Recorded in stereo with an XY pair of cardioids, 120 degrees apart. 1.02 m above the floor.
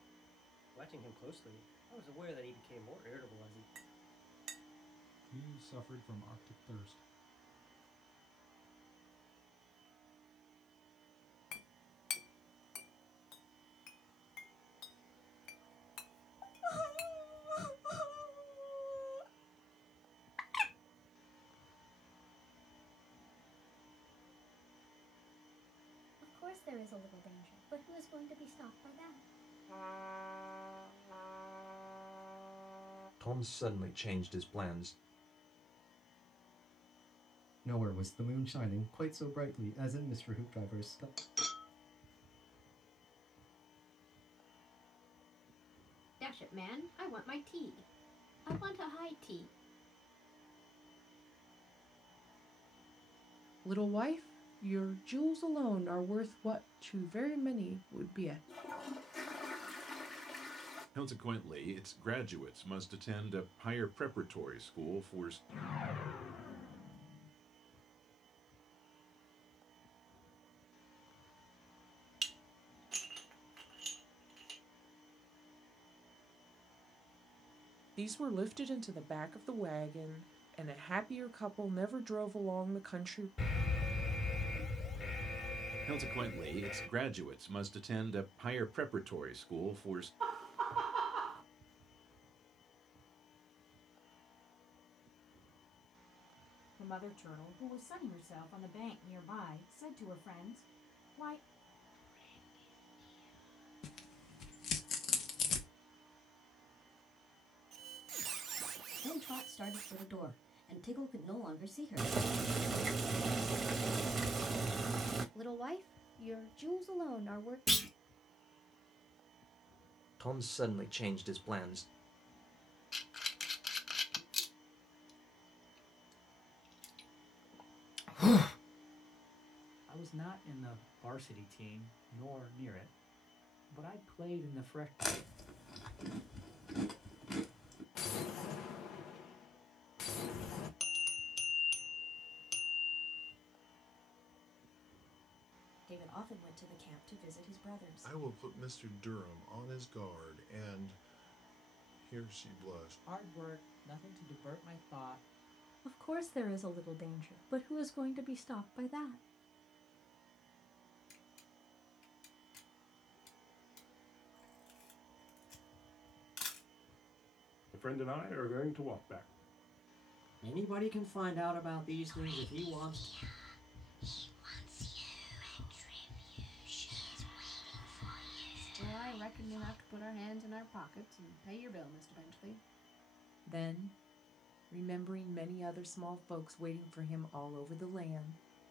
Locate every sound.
0.8 s a man speaking: 10° left, 1.4 m
3.8 s a clink: 50° right, 0.7 m
5.3 s a man speaking: 20° left, 1.7 m
11.5 s a clink: 65° left, 0.6 m
16.4 s crying: 55° left, 1.3 m
20.4 s a bird: 20° left, 0.5 m
26.2 s a woman speaking: 55° right, 1.0 m
29.7 s a trumpet: 15° left, 0.9 m
33.2 s a man speaking: 25° left, 1.4 m
37.6 s a man speaking: 15° left, 1.6 m
41.2 s cutlery clinking: 10° left, 0.5 m
46.2 s a woman speaking: 50° left, 1.4 m
48.5 s a thud: 55° left, 1.1 m
53.6 s a woman speaking: 5° left, 0.8 m
58.5 s a toilet flushing: 35° left, 1.1 m
61.0 s a man speaking: 40° right, 0.7 m
65.5 s a whoosh: 50° left, 0.7 m
72.2 s dishes clattering: 30° right, 0.8 m
78.0 s a woman speaking: 25° right, 0.7 m
83.4 s an alarm: 30° left, 1.5 m
85.9 s a man speaking: 40° right, 0.7 m
90.2 s laughter: 35° right, 0.7 m
96.8 s a woman speaking: 70° left, 1.0 m
101.9 s whispering: 45° left, 0.9 m
103.8 s tearing paper: 60° left, 0.8 m
107.7 s a squeak: 55° right, 0.6 m
109.0 s a woman speaking: 20° left, 1.7 m
112.0 s boiling: 35° right, 1.0 m
115.3 s a woman speaking: straight ahead, 0.9 m
117.7 s a clunk: 10° left, 1.0 m
120.2 s a man speaking: 5° right, 0.9 m
122.9 s breathing: 30° left, 0.6 m
129.9 s a man speaking: 25° left, 1.3 m
135.0 s chewing: 30° left, 1.6 m
137.9 s an explosion: 65° left, 0.6 m
140.8 s a bell: 20° left, 1.1 m
145.9 s a woman speaking: 25° left, 1.7 m
148.0 s a man speaking: 15° right, 0.9 m
153.1 s a woman speaking: 45° left, 1.2 m
155.8 s a woman speaking: 10° left, 0.8 m
161.1 s a camera shutter: 70° left, 1.5 m
167.7 s a man speaking: 30° left, 1.2 m
170.4 s a man speaking: 10° left, 1.5 m
172.1 s whispering: 10° left, 0.9 m
178.8 s a woman speaking: 20° left, 1.7 m
183.5 s a woman speaking: 10° left, 0.9 m